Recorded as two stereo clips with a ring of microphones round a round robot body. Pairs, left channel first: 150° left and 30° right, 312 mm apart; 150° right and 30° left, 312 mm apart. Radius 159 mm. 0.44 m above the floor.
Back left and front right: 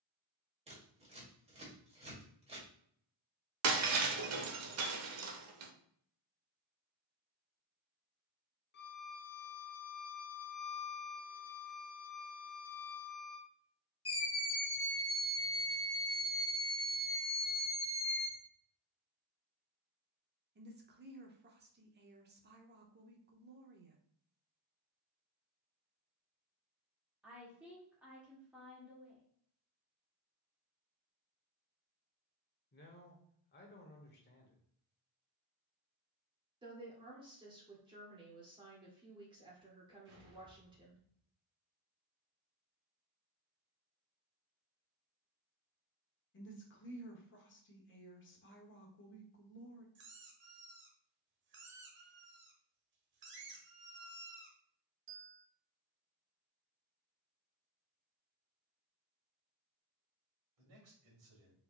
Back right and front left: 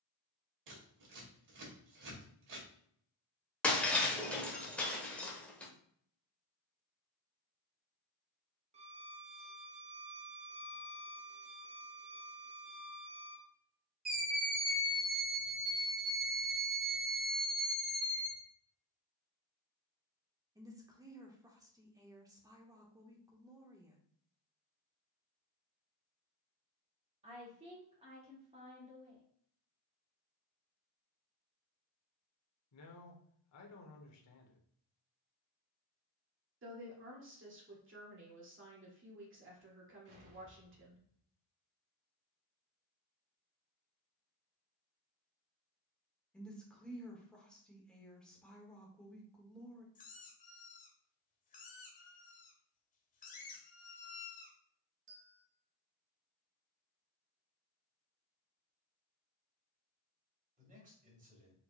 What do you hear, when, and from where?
0.7 s scissors: 40° left, 1.9 m
3.6 s breaking glass: 65° right, 0.9 m
8.7 s a violin: 95° left, 0.7 m
14.1 s a scream: 85° left, 1.9 m
20.6 s a woman speaking: 40° right, 1.0 m
27.2 s a woman speaking: 50° left, 1.3 m
32.7 s a man speaking: 160° right, 1.2 m
36.6 s a woman speaking: 35° left, 1.5 m
40.0 s an explosion: straight ahead, 1.9 m
46.3 s a woman speaking: 125° left, 1.3 m
50.0 s a squeak: 85° right, 1.0 m
55.1 s a bell: 30° right, 1.2 m
60.6 s a man speaking: 35° right, 2.5 m